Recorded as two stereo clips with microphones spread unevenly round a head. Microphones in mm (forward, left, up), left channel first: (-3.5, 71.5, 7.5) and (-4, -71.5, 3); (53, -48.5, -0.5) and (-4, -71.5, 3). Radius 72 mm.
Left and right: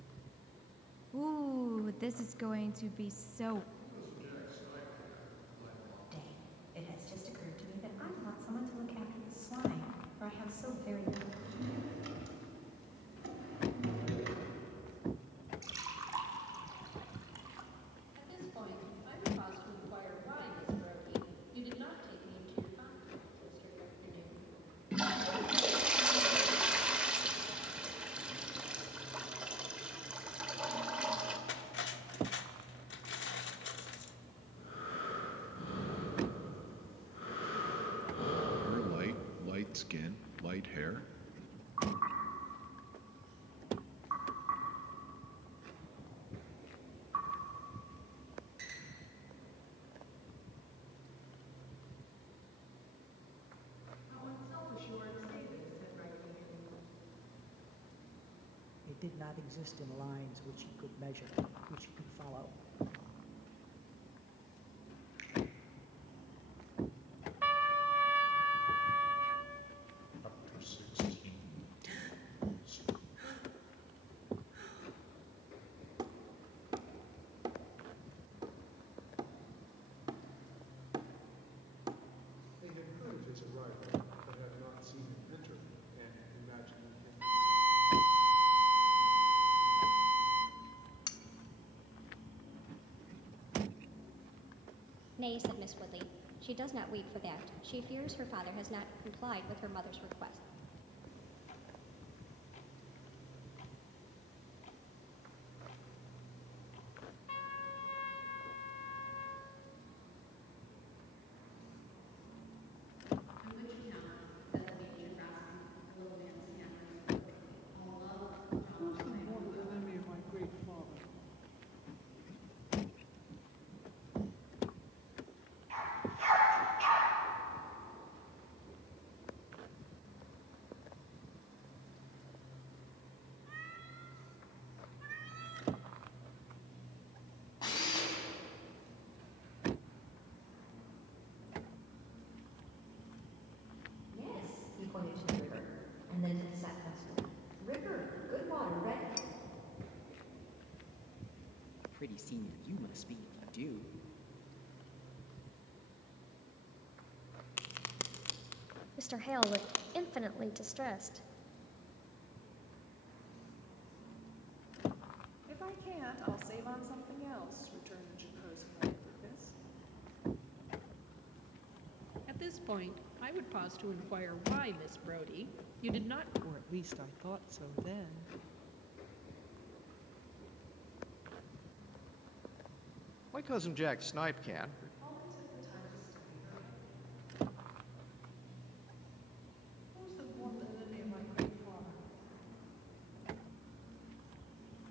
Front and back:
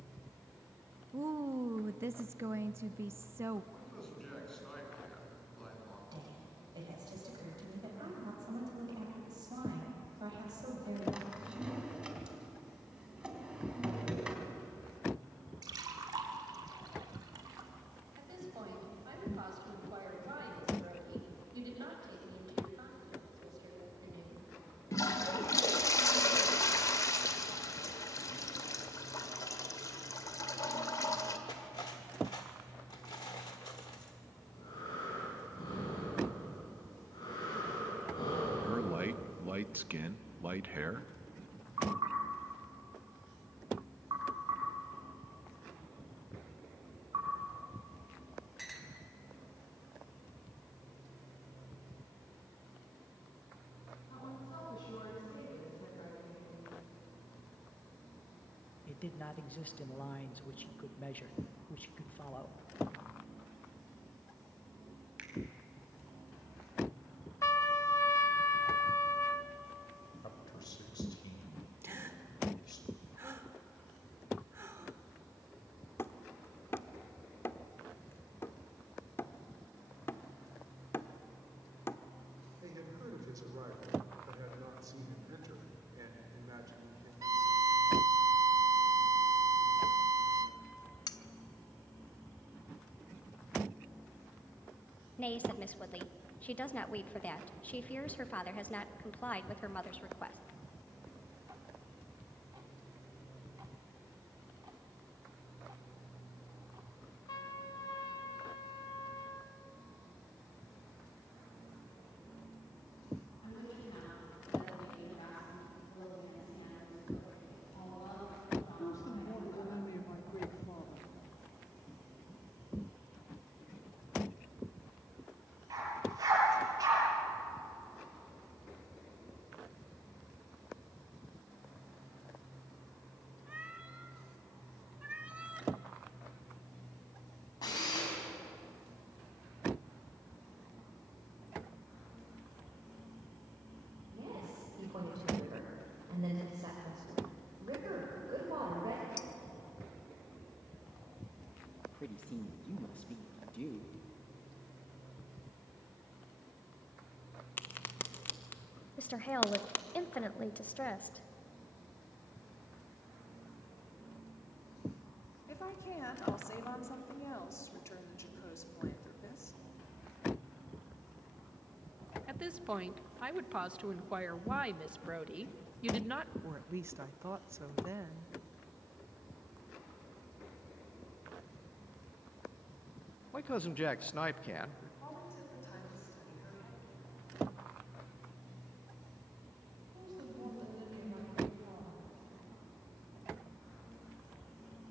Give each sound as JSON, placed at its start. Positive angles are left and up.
{"t": 1.1, "sound": "a woman speaking", "azimuth_deg": -170, "distance_m": 0.6}
{"t": 3.7, "sound": "a man speaking", "azimuth_deg": -60, "distance_m": 9.5}
{"t": 6.1, "sound": "a woman speaking", "azimuth_deg": -175, "distance_m": 4.5}
{"t": 11.1, "sound": "a drawer", "azimuth_deg": -85, "distance_m": 3.5}
{"t": 15.6, "sound": "a splash", "azimuth_deg": -160, "distance_m": 2.5}
{"t": 18.2, "sound": "a woman speaking", "azimuth_deg": -150, "distance_m": 6.0}
{"t": 24.9, "sound": "a toilet flushing", "azimuth_deg": -5, "distance_m": 2.0}
{"t": 31.5, "sound": "cutlery clinking", "azimuth_deg": 85, "distance_m": 1.3}
{"t": 34.4, "sound": "breathing", "azimuth_deg": 35, "distance_m": 10.0}
{"t": 38.6, "sound": "a man speaking", "azimuth_deg": -100, "distance_m": 1.0}
{"t": 41.8, "sound": "knocking", "azimuth_deg": -160, "distance_m": 6.5}
{"t": 48.6, "sound": "a clink", "azimuth_deg": -70, "distance_m": 5.0}
{"t": 54.1, "sound": "a woman speaking", "azimuth_deg": 55, "distance_m": 9.0}
{"t": 58.9, "sound": "a man speaking", "azimuth_deg": -30, "distance_m": 1.2}
{"t": 65.2, "sound": "a finger snap", "azimuth_deg": -85, "distance_m": 5.0}
{"t": 67.4, "sound": "a trumpet", "azimuth_deg": -15, "distance_m": 1.6}
{"t": 70.2, "sound": "a man speaking", "azimuth_deg": 35, "distance_m": 3.5}
{"t": 71.8, "sound": "a gasp", "azimuth_deg": -110, "distance_m": 1.7}
{"t": 76.0, "sound": "hammering", "azimuth_deg": -25, "distance_m": 1.1}
{"t": 82.6, "sound": "a man speaking", "azimuth_deg": -145, "distance_m": 4.0}
{"t": 87.2, "sound": "a violin", "azimuth_deg": -165, "distance_m": 0.6}
{"t": 91.1, "sound": "cutlery clinking", "azimuth_deg": 25, "distance_m": 0.8}
{"t": 95.2, "sound": "a woman speaking", "azimuth_deg": -35, "distance_m": 1.4}
{"t": 101.1, "sound": "ticking", "azimuth_deg": 135, "distance_m": 1.1}
{"t": 107.3, "sound": "a trumpet", "azimuth_deg": 40, "distance_m": 1.7}
{"t": 113.4, "sound": "a woman speaking", "azimuth_deg": 65, "distance_m": 8.5}
{"t": 118.8, "sound": "a woman speaking", "azimuth_deg": 0, "distance_m": 2.0}
{"t": 125.7, "sound": "a dog barking", "azimuth_deg": -140, "distance_m": 9.5}
{"t": 133.5, "sound": "a cat meowing", "azimuth_deg": -90, "distance_m": 1.8}
{"t": 137.6, "sound": "a drill", "azimuth_deg": 25, "distance_m": 6.0}
{"t": 144.1, "sound": "a woman speaking", "azimuth_deg": -160, "distance_m": 4.0}
{"t": 149.2, "sound": "dishes clattering", "azimuth_deg": 30, "distance_m": 0.9}
{"t": 151.8, "sound": "a woman speaking", "azimuth_deg": 95, "distance_m": 1.3}
{"t": 157.6, "sound": "a crack", "azimuth_deg": 20, "distance_m": 0.8}
{"t": 159.0, "sound": "a woman speaking", "azimuth_deg": -10, "distance_m": 0.8}
{"t": 165.5, "sound": "a woman speaking", "azimuth_deg": -15, "distance_m": 2.5}
{"t": 172.3, "sound": "a woman speaking", "azimuth_deg": -90, "distance_m": 1.0}
{"t": 176.4, "sound": "a woman speaking", "azimuth_deg": -125, "distance_m": 0.7}
{"t": 183.3, "sound": "a man speaking", "azimuth_deg": 5, "distance_m": 0.5}
{"t": 185.0, "sound": "a woman speaking", "azimuth_deg": -25, "distance_m": 7.0}
{"t": 189.9, "sound": "a woman speaking", "azimuth_deg": -175, "distance_m": 6.5}